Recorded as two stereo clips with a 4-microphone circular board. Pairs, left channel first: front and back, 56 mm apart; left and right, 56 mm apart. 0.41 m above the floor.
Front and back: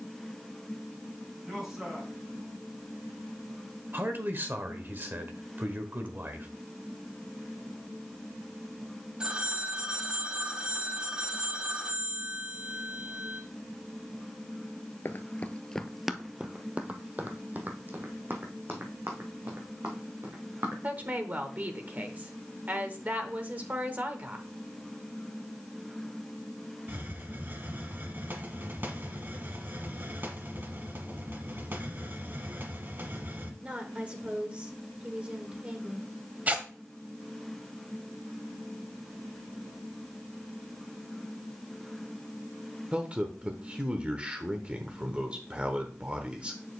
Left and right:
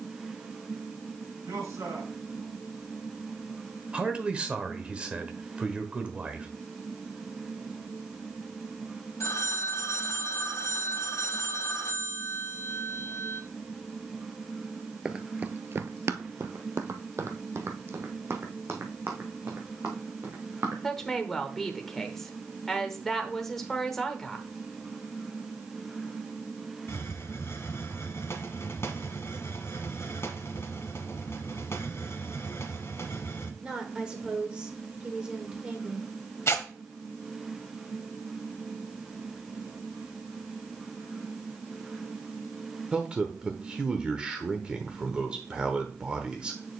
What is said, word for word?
No, sir. Heartily sorry, he said, for your good wife. Which may well be the case, as that was as far as I got. Not, I suppose, he resumed faintly. Felt a peculiar shrinking from those pallid bodies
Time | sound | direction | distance
1.4 | a man speaking | 105° right | 4 m
3.9 | a man speaking | 150° right | 1.2 m
9.2 | a phone ringing | 110° left | 1.6 m
15.1 | running footsteps | 20° right | 0.5 m
20.8 | a woman speaking | 170° left | 1.0 m
26.9 | a hiss | 130° left | 1.2 m
33.6 | a woman speaking | 140° right | 1.5 m
36.5 | tearing paper | 125° left | 1.1 m
42.9 | a man speaking | 140° right | 1.0 m